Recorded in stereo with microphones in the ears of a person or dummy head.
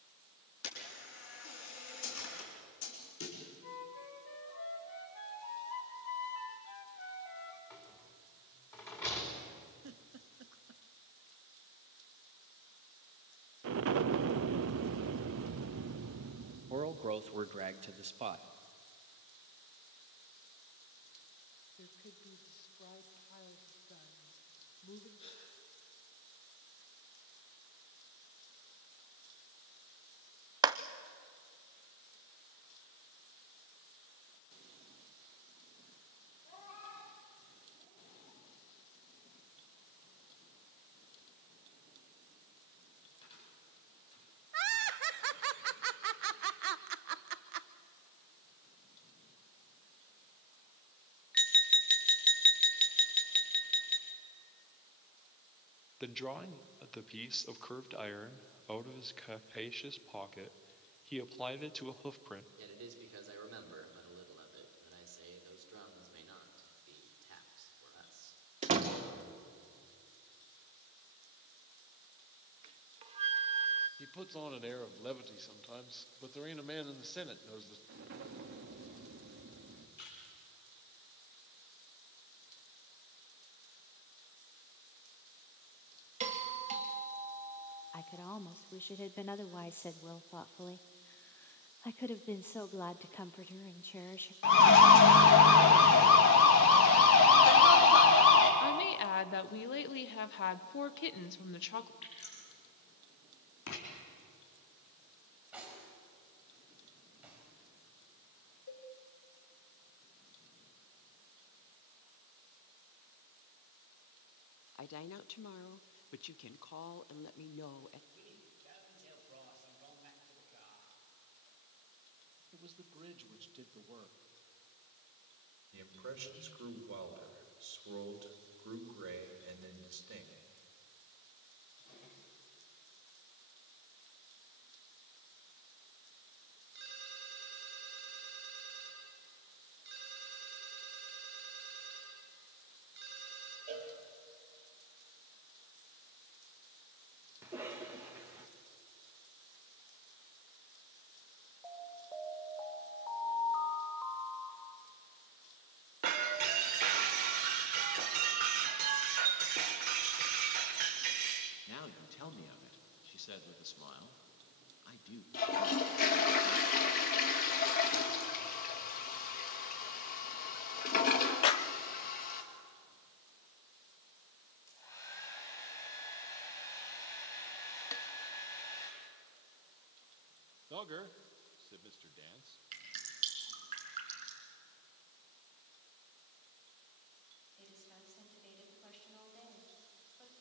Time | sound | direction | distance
0.6 | a camera shutter | 75° left (ahead or behind) | 7 m
2.0 | a snare drum | 70° left (ahead or behind) | 5 m
3.6 | a flute | 70° left (ahead or behind) | 3.5 m
7.7 | a rattle | 10° left (ahead or behind) | 4 m
9.8 | a giggle | 80° right | 0.9 m
13.6 | an explosion | 70° right (ahead or behind) | 0.6 m
16.7 | a man speaking | 35° right (ahead or behind) | 0.9 m
21.8 | a woman speaking | 50° left (ahead or behind) | 1.8 m
25.2 | a gasp | 30° left (ahead or behind) | 7 m
30.6 | a clap | 20° right (ahead or behind) | 0.8 m
36.5 | a cat meowing | 40° left (ahead or behind) | 4 m
43.2 | a cupboard door | 30° left (ahead or behind) | 9.5 m
44.5 | laughter | 55° right (ahead or behind) | 0.9 m
51.3 | tapping | 5° left (ahead or behind) | 3.5 m
56.0 | a man speaking | centre (ahead or behind) | 1.1 m
62.6 | a man speaking | 80° right | 4 m
68.6 | a door slam | 35° right (ahead or behind) | 2 m
72.6 | a flute | 30° right (ahead or behind) | 0.8 m
74.0 | a man speaking | centre (ahead or behind) | 1.3 m
77.9 | an explosion | 55° right (ahead or behind) | 1.9 m
80.0 | a camera shutter | 55° left (ahead or behind) | 5.5 m
86.2 | a doorbell | 35° right (ahead or behind) | 2.5 m
87.9 | a woman speaking | 15° left (ahead or behind) | 0.7 m
94.4 | a siren | 60° left (ahead or behind) | 2.5 m
98.6 | a woman speaking | 60° left (ahead or behind) | 1.2 m
102.0 | dripping | 35° left (ahead or behind) | 8 m
103.7 | writing | 70° left (ahead or behind) | 4.5 m
105.5 | cutlery clinking | 5° right (ahead or behind) | 6.5 m
108.7 | a cowbell | 90° left | 7.5 m
114.8 | a woman speaking | 75° left (ahead or behind) | 0.6 m
118.1 | a man speaking | 40° right (ahead or behind) | 8 m
122.5 | a man speaking | 30° right (ahead or behind) | 1.8 m
125.7 | a man speaking | 70° right (ahead or behind) | 3 m
131.8 | a drawer | 45° left (ahead or behind) | 5 m
136.8 | a ringtone | 60° right (ahead or behind) | 10 m
143.7 | a cowbell | 40° right (ahead or behind) | 8 m
147.4 | a cough | 15° right (ahead or behind) | 1.8 m
151.6 | an alarm | 15° left (ahead or behind) | 4 m
156.0 | breaking glass | 45° right (ahead or behind) | 2 m
161.7 | a man speaking | 70° left (ahead or behind) | 1.7 m
165.3 | a toilet flushing | 45° left (ahead or behind) | 2.5 m
171.4 | a clap | 25° left (ahead or behind) | 0.5 m
174.7 | a hair dryer | 20° left (ahead or behind) | 4.5 m
177.9 | a snare drum | 15° left (ahead or behind) | 1.2 m
180.7 | a man speaking | 25° right (ahead or behind) | 0.8 m
182.7 | dripping | 40° right (ahead or behind) | 5 m
187.6 | a woman speaking | 5° left (ahead or behind) | 10 m